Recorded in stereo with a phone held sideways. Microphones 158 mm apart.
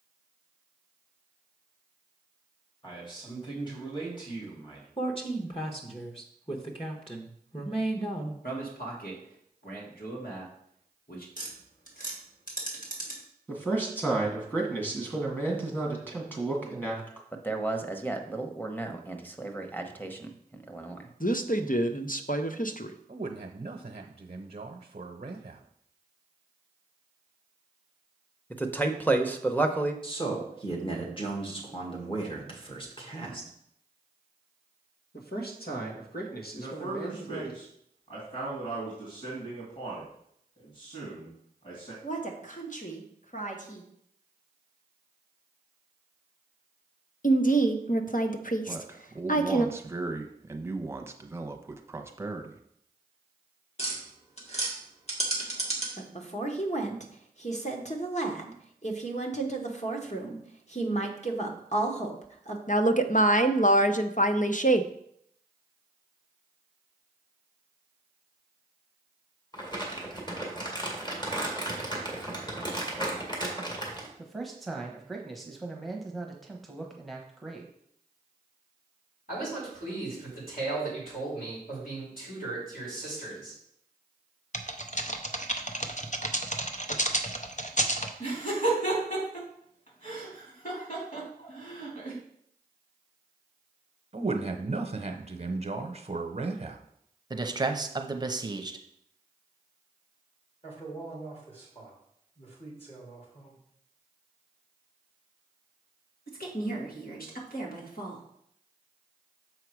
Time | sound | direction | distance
2.8 | a man speaking | 30° left (ahead or behind) | 3 m
5.0 | a woman speaking | 35° left (ahead or behind) | 0.9 m
8.4 | a man speaking | 70° left (ahead or behind) | 1.7 m
11.4 | tapping | 60° left (ahead or behind) | 2.0 m
13.5 | a man speaking | 10° left (ahead or behind) | 1.8 m
17.3 | a man speaking | 10° left (ahead or behind) | 0.9 m
21.2 | a man speaking | 60° left (ahead or behind) | 0.6 m
23.1 | a man speaking | 45° right (ahead or behind) | 0.9 m
28.5 | a man speaking | 10° left (ahead or behind) | 0.8 m
30.0 | a man speaking | 35° left (ahead or behind) | 1.7 m
35.1 | a man speaking | 75° left (ahead or behind) | 1.6 m
36.6 | a man speaking | 55° left (ahead or behind) | 2.5 m
42.0 | a woman speaking | 55° left (ahead or behind) | 1.1 m
47.2 | a woman speaking | 60° left (ahead or behind) | 0.7 m
48.7 | a man speaking | 15° right (ahead or behind) | 0.8 m
53.8 | tapping | 45° left (ahead or behind) | 1.9 m
56.0 | a woman speaking | 45° left (ahead or behind) | 1.2 m
62.7 | a woman speaking | 55° left (ahead or behind) | 0.5 m
69.5 | crumpling | 30° left (ahead or behind) | 2 m
74.2 | a man speaking | centre (ahead or behind) | 1.1 m
79.3 | a man speaking | 65° left (ahead or behind) | 4.5 m
84.5 | typing on a keyboard | 50° left (ahead or behind) | 0.7 m
88.2 | laughter | 55° left (ahead or behind) | 3 m
94.1 | a man speaking | 40° right (ahead or behind) | 0.9 m
97.3 | a man speaking | 25° right (ahead or behind) | 0.8 m
100.6 | a man speaking | 40° left (ahead or behind) | 3 m
106.3 | a woman speaking | 70° left (ahead or behind) | 2 m